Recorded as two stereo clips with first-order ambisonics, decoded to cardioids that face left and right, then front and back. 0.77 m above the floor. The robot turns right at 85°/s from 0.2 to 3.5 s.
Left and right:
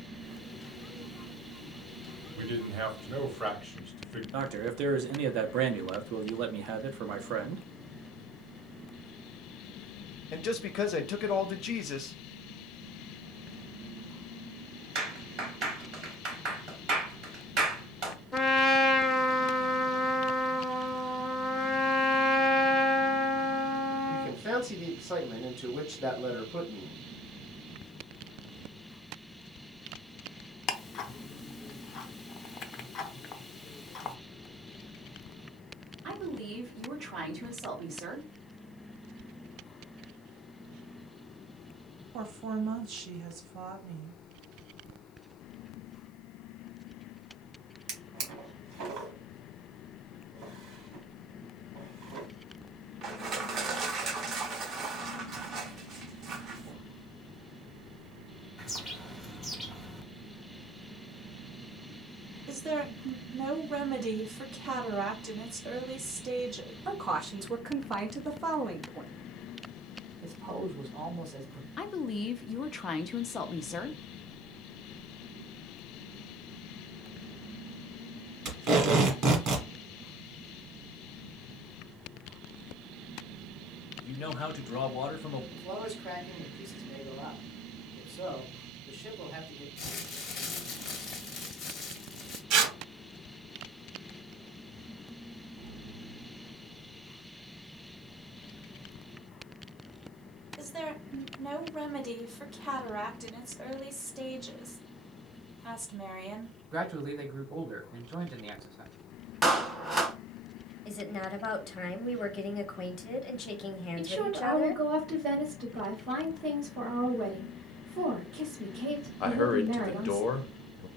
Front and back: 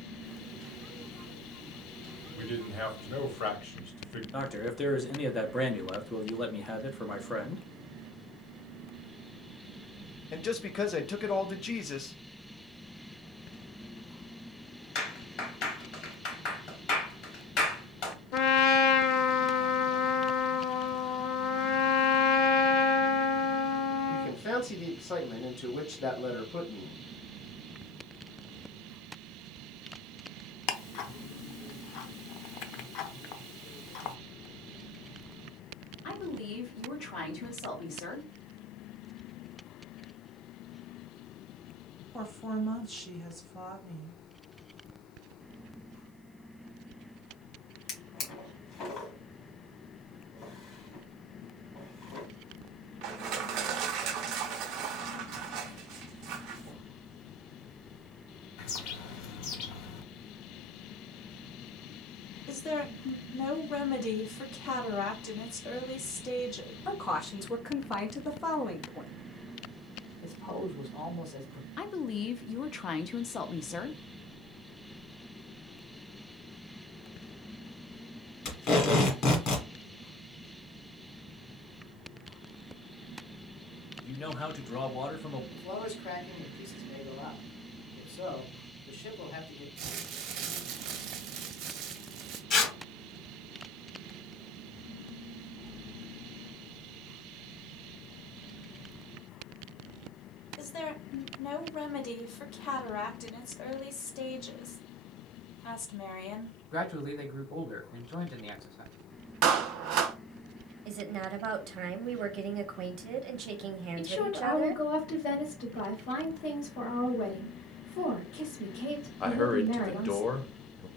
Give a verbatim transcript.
We didn't have to know fractions to figure... Doctor, if there is any of that brandy left, will you let me have it for my friend? And just because I took it all to Jesus... You can fancy the excitement into which that letter put me. Trying to insult me, sir. For four months she has fought me. Is there no remedy for cataract in its early stages? Precautions were confined to the following point. His pose was almost as... I believe you were trying to insult me, sir. You know how to draw water from a... The flow is cracking and pieces may go out. If so, the ship will have to get... Is there no remedy for cataract in its early stages? Asked Marion. Gradually they grew older and joined in the exercise. Is it not about time we were getting acquainted and shaking hands with each other? I will go off to Venice to buy fine things for our wedding. For, kiss me, Kate. I hurried to the door.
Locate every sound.
2.4 s a man speaking: 100° right, 1.4 m; by 4.2 s 5° right, 1.4 m
4.3 s a man speaking: 70° right, 0.8 m
10.3 s a man speaking: 55° left, 0.8 m
14.9 s a clap: 40° right, 2.5 m
18.3 s a trumpet: 10° left, 0.6 m
24.1 s a man speaking: 15° left, 1.3 m
30.7 s ticking: 30° left, 0.6 m
36.0 s a woman speaking: 20° right, 2.5 m
42.1 s a woman speaking: 85° right, 1.3 m
47.9 s a drawer: 55° right, 1.8 m
53.0 s crushing: 150° right, 0.8 m
58.6 s a bird: 5° right, 1.1 m
62.5 s a woman speaking: 30° right, 1.5 m
66.8 s a woman speaking: 45° right, 0.9 m
70.2 s a man speaking: 45° right, 2 m
71.8 s a woman speaking: 40° left, 0.5 m
78.5 s tape being pulled: 40° right, 1.8 m
84.0 s a man speaking: 65° left, 0.8 m
85.5 s a man speaking: 15° right, 2.5 m
89.8 s crumpling: 150° left, 0.9 m
92.5 s tearing paper: 50° right, 0.9 m
95.6 s an explosion: 65° right, 0.8 m
100.6 s a woman speaking: 5° right, 1.4 m
106.7 s a man speaking: 30° right, 3 m
109.4 s a clap: 170° right, 0.7 m
110.8 s a woman speaking: 140° left, 1.0 m
114.0 s a woman speaking: 20° right, 2 m
119.2 s a man speaking: 55° left, 0.7 m